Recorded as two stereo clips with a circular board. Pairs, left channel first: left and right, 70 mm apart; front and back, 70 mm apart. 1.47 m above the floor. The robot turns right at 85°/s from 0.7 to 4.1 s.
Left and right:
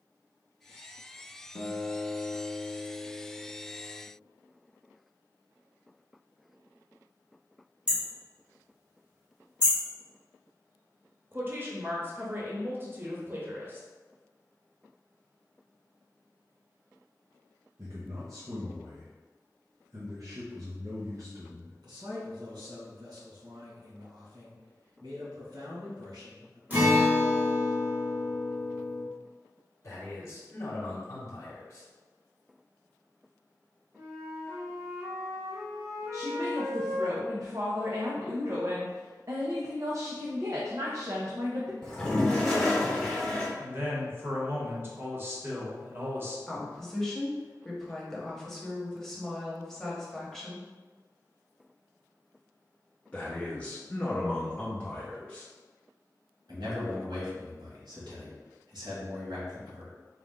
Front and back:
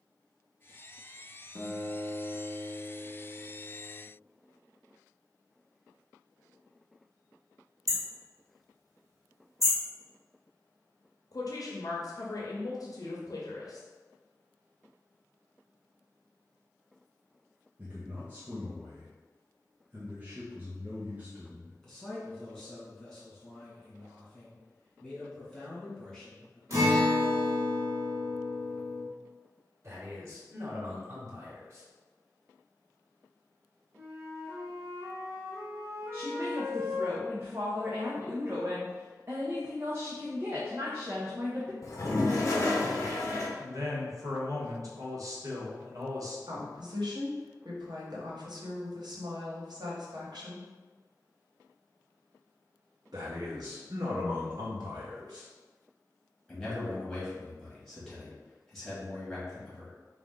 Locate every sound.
1.6 s a guitar: 100° left, 0.8 m; by 4.0 s 50° right, 0.8 m
7.9 s hammering: 160° right, 1.4 m
11.3 s a woman speaking: 30° right, 0.8 m
17.8 s a man speaking: 120° right, 0.8 m
21.8 s a man speaking: 85° right, 1.8 m
26.7 s a guitar: 150° right, 1.4 m
29.8 s a man speaking: 130° left, 1.0 m
34.0 s a flute: 130° right, 1.4 m
36.1 s a woman speaking: 125° right, 0.6 m
41.8 s a toilet flushing: 15° left, 1.0 m
43.6 s a man speaking: 145° right, 1.2 m
46.5 s a woman speaking: 175° left, 1.1 m
53.1 s a man speaking: 160° left, 0.6 m
56.5 s a man speaking: 85° right, 1.7 m